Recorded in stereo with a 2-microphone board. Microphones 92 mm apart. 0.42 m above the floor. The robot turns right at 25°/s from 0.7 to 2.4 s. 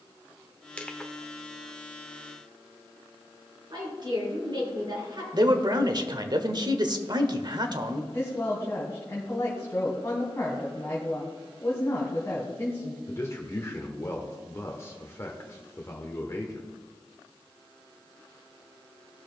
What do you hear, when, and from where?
0.8 s crushing: 15° left (ahead or behind), 0.9 m; by 1.1 s 10° left (ahead or behind), 0.9 m
3.7 s a woman speaking: 50° right (ahead or behind), 4.5 m
5.3 s a man speaking: 45° right (ahead or behind), 1.1 m
8.1 s a woman speaking: 25° left (ahead or behind), 2.5 m
13.1 s a man speaking: 30° left (ahead or behind), 1.3 m